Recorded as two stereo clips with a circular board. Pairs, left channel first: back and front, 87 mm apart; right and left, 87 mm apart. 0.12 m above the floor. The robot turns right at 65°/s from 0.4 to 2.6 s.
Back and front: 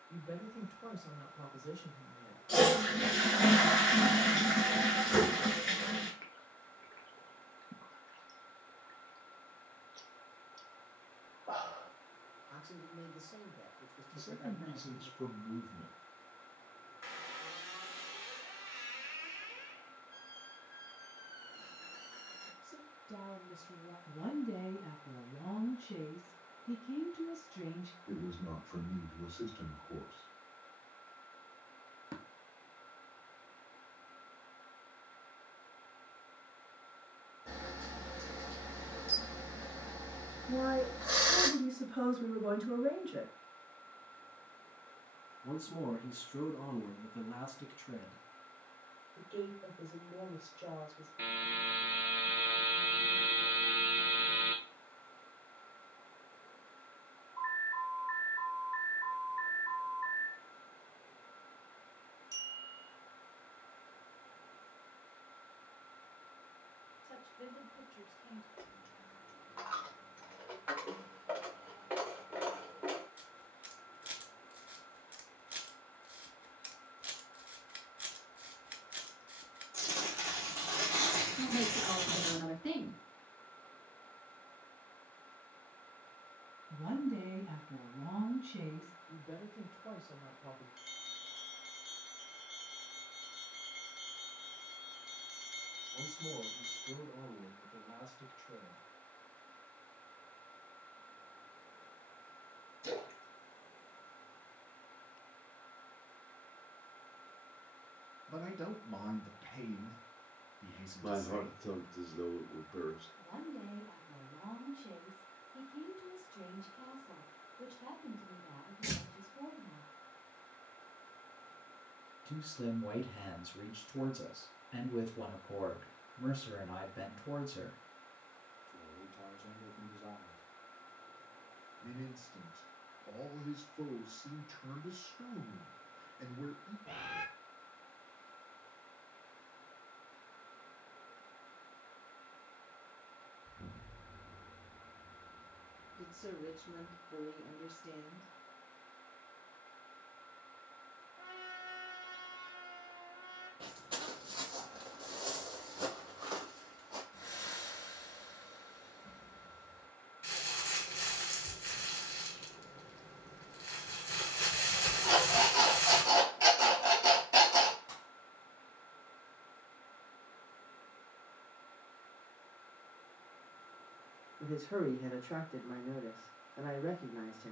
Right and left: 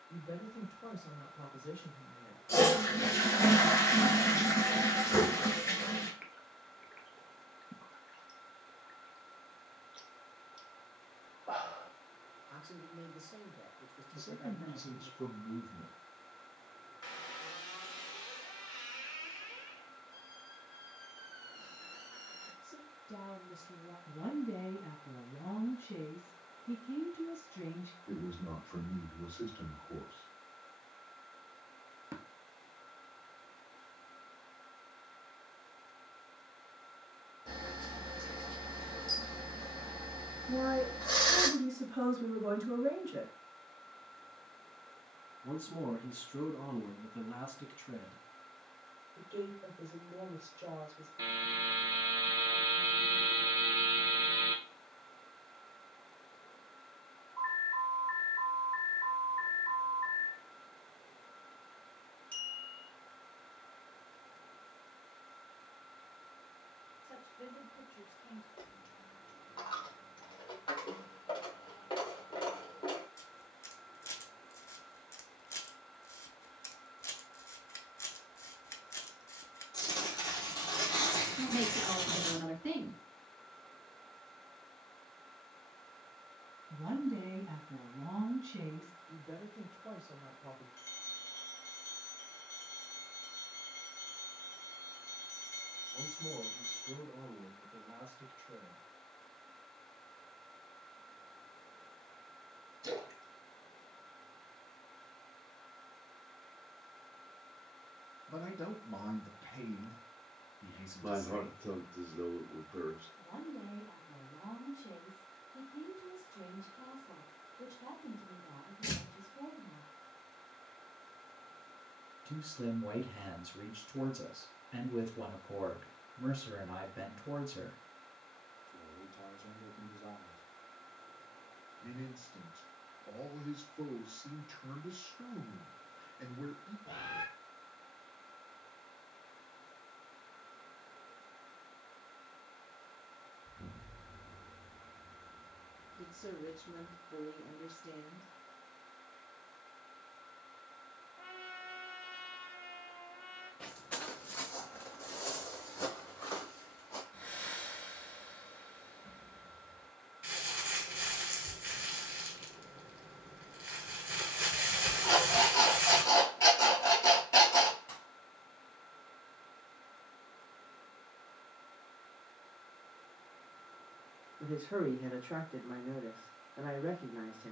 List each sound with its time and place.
0.1 s a woman speaking: 115° right, 1.5 m; by 2.4 s 15° left, 1.5 m
2.5 s a toilet flushing: 105° right, 1.0 m; by 6.1 s 95° right, 1.0 m
6.2 s a gasp: 15° left, 0.7 m
12.5 s a man speaking: straight ahead, 1.5 m
14.1 s a man speaking: 80° right, 2 m
17.0 s a squeak: 55° right, 1.8 m
22.6 s a woman speaking: 80° right, 2.5 m
24.1 s a woman speaking: 120° right, 1.2 m
28.1 s a man speaking: 30° right, 2 m
32.1 s tapping: 40° left, 0.6 m
37.5 s a camera shutter: 60° right, 2.5 m
40.5 s a woman speaking: 75° left, 1.4 m
45.4 s a man speaking: 140° right, 1.1 m
49.2 s a woman speaking: 45° left, 1.6 m
51.2 s a buzzer: 60° left, 0.7 m
57.4 s an alarm: 135° right, 0.9 m
62.3 s a clink: 25° right, 1.1 m
67.0 s a woman speaking: 55° right, 1.3 m
68.6 s a dropped coin: 70° right, 1.2 m
73.2 s a camera shutter: 60° right, 0.6 m
79.7 s tearing paper: 60° right, 1.2 m
81.4 s a woman speaking: 65° left, 1.7 m
86.7 s a woman speaking: 45° left, 1.9 m
89.1 s a woman speaking: 40° left, 1.2 m
90.8 s a bell: 75° right, 0.5 m
95.9 s a man speaking: 35° left, 1.5 m
102.8 s a splash: 50° left, 1.6 m
108.3 s a man speaking: 80° right, 1.4 m
111.0 s a man speaking: 95° left, 1.1 m
113.2 s a woman speaking: 60° right, 2.5 m
118.8 s tearing paper: 55° right, 2 m
122.2 s a man speaking: 130° left, 1.2 m
128.7 s a man speaking: 70° right, 2.5 m
131.8 s a man speaking: 5° left, 1.3 m
136.9 s a bird: 80° right, 0.8 m
143.5 s an explosion: 60° left, 0.9 m
146.0 s a woman speaking: 70° right, 2 m
151.2 s a trumpet: 15° right, 0.8 m
153.6 s footsteps: 5° right, 0.5 m; by 157.0 s 35° right, 2.5 m
157.1 s breathing: 155° right, 0.6 m
160.2 s crumpling: 140° left, 1.3 m
165.0 s an alarm clock: 45° right, 1.3 m
167.9 s a pop: 35° right, 2.5 m
174.4 s a man speaking: 30° left, 1.3 m